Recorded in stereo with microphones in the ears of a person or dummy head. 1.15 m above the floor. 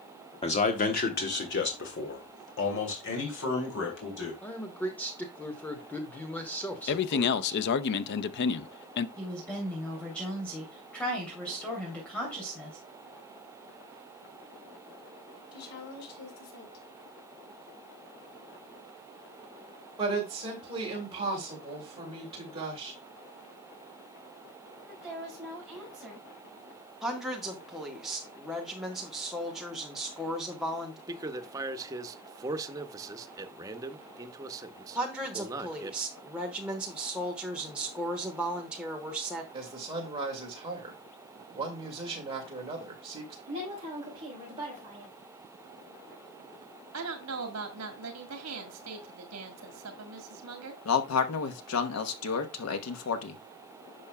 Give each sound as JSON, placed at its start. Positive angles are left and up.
{"t": 0.4, "sound": "a man speaking", "side_deg": 30, "distance_m": 1.0}
{"t": 4.4, "sound": "a man speaking", "side_deg": 10, "distance_m": 1.6}
{"t": 6.9, "sound": "a man speaking", "side_deg": 60, "distance_m": 0.6}
{"t": 9.2, "sound": "a woman speaking", "side_deg": 5, "distance_m": 2.5}
{"t": 15.5, "sound": "a woman speaking", "side_deg": 65, "distance_m": 5.5}
{"t": 20.0, "sound": "a woman speaking", "side_deg": -30, "distance_m": 3.5}
{"t": 24.9, "sound": "a woman speaking", "side_deg": -10, "distance_m": 4.5}
{"t": 27.0, "sound": "a woman speaking", "side_deg": -5, "distance_m": 1.5}
{"t": 31.1, "sound": "a man speaking", "side_deg": -15, "distance_m": 0.6}
{"t": 35.0, "sound": "a woman speaking", "side_deg": -10, "distance_m": 1.2}
{"t": 39.5, "sound": "a man speaking", "side_deg": -30, "distance_m": 2.0}
{"t": 43.5, "sound": "a woman speaking", "side_deg": -30, "distance_m": 4.0}
{"t": 46.9, "sound": "a woman speaking", "side_deg": -80, "distance_m": 1.6}
{"t": 50.9, "sound": "a man speaking", "side_deg": 85, "distance_m": 1.0}